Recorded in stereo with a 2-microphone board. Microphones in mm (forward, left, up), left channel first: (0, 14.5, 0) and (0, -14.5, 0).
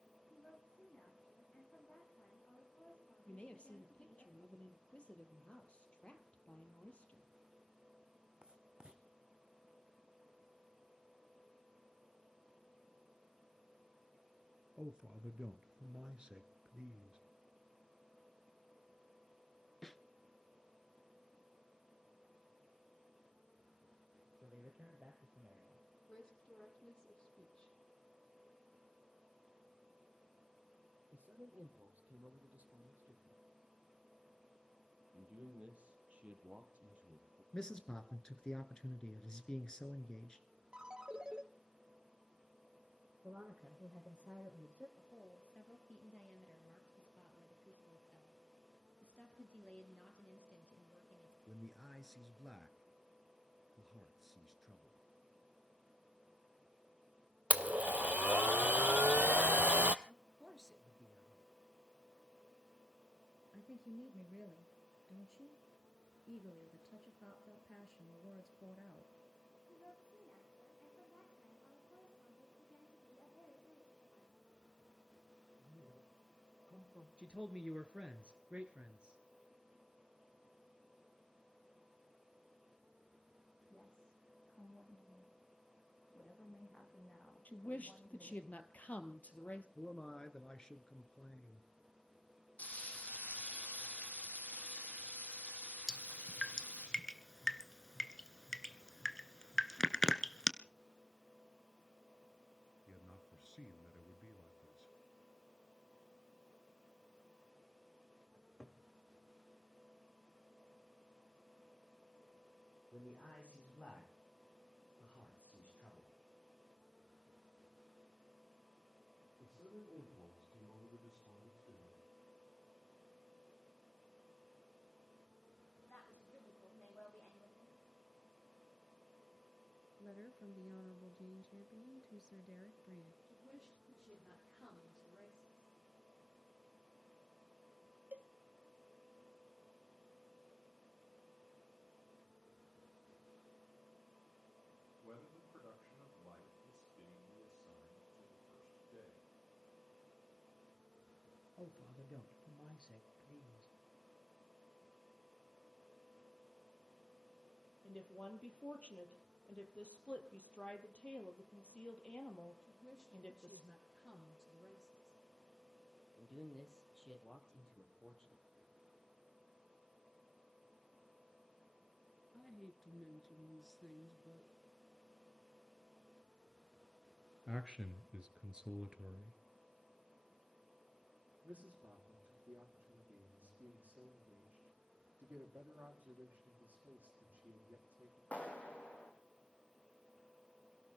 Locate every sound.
0.3 s a woman speaking: 40° left (ahead or behind), 8 m
3.3 s a woman speaking: 40° left (ahead or behind), 2 m
8.4 s writing: 35° right (ahead or behind), 1.5 m
14.8 s a man speaking: 30° right (ahead or behind), 1.3 m
19.8 s a snare drum: 5° left (ahead or behind), 0.5 m
24.4 s a man speaking: 30° right (ahead or behind), 2.5 m
26.1 s a woman speaking: 25° left (ahead or behind), 4 m
31.1 s a man speaking: 65° right (ahead or behind), 3.5 m
35.1 s a man speaking: 50° right (ahead or behind), 3 m
37.5 s a man speaking: 25° left (ahead or behind), 1.7 m
40.7 s a ringtone: 30° right (ahead or behind), 1.3 m
43.2 s a woman speaking: 50° right (ahead or behind), 3.5 m
45.0 s a woman speaking: 45° left (ahead or behind), 2 m
51.5 s a man speaking: 5° right (ahead or behind), 1.6 m
57.5 s a blender: 60° right (ahead or behind), 0.7 m
60.0 s a man speaking: 10° right (ahead or behind), 1.7 m
63.5 s a woman speaking: 15° right (ahead or behind), 1.5 m
69.7 s a woman speaking: 75° left (ahead or behind), 7.5 m
75.6 s a man speaking: 25° left (ahead or behind), 4 m
77.2 s a man speaking: 40° right (ahead or behind), 1.5 m
83.7 s a woman speaking: 25° left (ahead or behind), 6 m
87.5 s a woman speaking: 60° left (ahead or behind), 2 m
89.8 s a man speaking: 25° left (ahead or behind), 1.4 m
92.6 s frying: 60° left (ahead or behind), 5 m
95.9 s dripping: 20° left (ahead or behind), 1.0 m
102.9 s a man speaking: 10° right (ahead or behind), 1.8 m
108.3 s a cupboard door: 25° right (ahead or behind), 2 m
112.9 s a man speaking: 50° left (ahead or behind), 9 m
119.4 s a man speaking: 20° right (ahead or behind), 8.5 m
125.9 s a woman speaking: 65° left (ahead or behind), 6.5 m
130.0 s a woman speaking: 30° right (ahead or behind), 1.3 m
133.2 s a woman speaking: 15° right (ahead or behind), 9 m
138.1 s a cowbell: 65° right (ahead or behind), 0.6 m
145.0 s a man speaking: 25° left (ahead or behind), 7 m
151.6 s a man speaking: 35° left (ahead or behind), 1.6 m
157.8 s a woman speaking: 50° left (ahead or behind), 2.5 m
162.6 s a woman speaking: 20° left (ahead or behind), 3.5 m
166.2 s a man speaking: 20° left (ahead or behind), 3 m
172.3 s a woman speaking: 5° left (ahead or behind), 1.4 m
177.5 s a man speaking: 30° right (ahead or behind), 1.5 m
181.4 s a man speaking: 75° right (ahead or behind), 4.5 m
188.3 s a clap: 60° left (ahead or behind), 5.5 m